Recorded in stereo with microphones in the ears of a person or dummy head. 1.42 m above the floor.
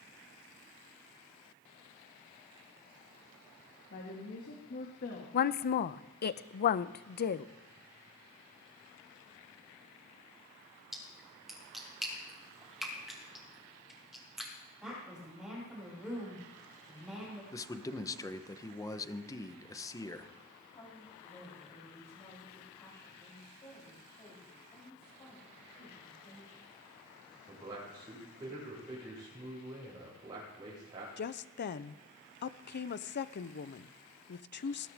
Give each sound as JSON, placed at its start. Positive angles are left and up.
{"t": 3.9, "sound": "a woman speaking", "side_deg": 50, "distance_m": 2.5}
{"t": 5.3, "sound": "a woman speaking", "side_deg": 50, "distance_m": 0.6}
{"t": 10.9, "sound": "a splash", "side_deg": 0, "distance_m": 2.0}
{"t": 14.8, "sound": "a woman speaking", "side_deg": -5, "distance_m": 7.5}
{"t": 17.5, "sound": "a man speaking", "side_deg": 15, "distance_m": 1.1}
{"t": 20.7, "sound": "a woman speaking", "side_deg": 20, "distance_m": 8.5}
{"t": 27.5, "sound": "a man speaking", "side_deg": -25, "distance_m": 7.0}
{"t": 31.2, "sound": "a woman speaking", "side_deg": 45, "distance_m": 0.7}